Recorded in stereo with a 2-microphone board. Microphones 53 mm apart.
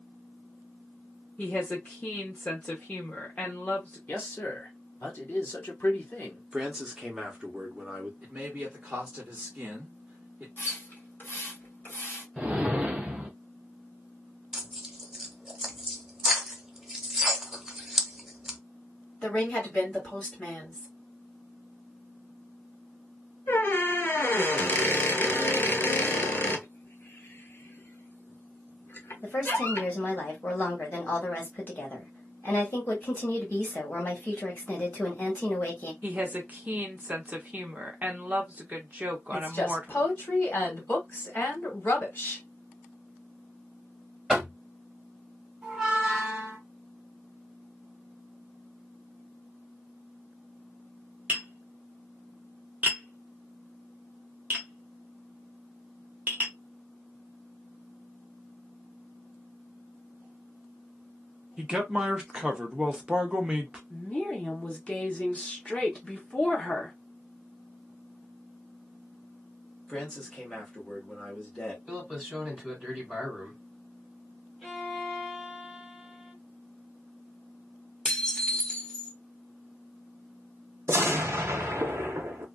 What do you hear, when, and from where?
1.4 s a woman speaking: 25° left (ahead or behind), 0.9 m
4.1 s a man speaking: 35° left (ahead or behind), 1.5 m
6.5 s a man speaking: 15° right (ahead or behind), 1.0 m
8.2 s a man speaking: 25° right (ahead or behind), 1.2 m
10.6 s a splash: 40° left (ahead or behind), 1.5 m
12.4 s a whoosh: 25° right (ahead or behind), 0.6 m
14.5 s tearing paper: 10° right (ahead or behind), 0.8 m
19.2 s a woman speaking: 20° left (ahead or behind), 1.7 m
23.5 s a squeak: 45° left (ahead or behind), 0.6 m
29.2 s a woman speaking: 35° left (ahead or behind), 1.3 m
36.0 s a woman speaking: 30° right (ahead or behind), 0.8 m
39.3 s a woman speaking: 40° left (ahead or behind), 1.1 m
44.3 s knocking: 15° right (ahead or behind), 1.4 m
45.6 s a squeak: 15° right (ahead or behind), 1.1 m
51.3 s tapping: 30° right (ahead or behind), 1.0 m
61.6 s a man speaking: 20° right (ahead or behind), 0.7 m
63.9 s a woman speaking: 20° left (ahead or behind), 0.9 m
69.9 s a man speaking: 10° left (ahead or behind), 1.3 m
71.9 s a man speaking: 5° right (ahead or behind), 1.7 m
74.6 s a violin: 5° right (ahead or behind), 1.0 m
78.0 s dishes clattering: 15° left (ahead or behind), 0.8 m
80.9 s an explosion: 55° right (ahead or behind), 0.6 m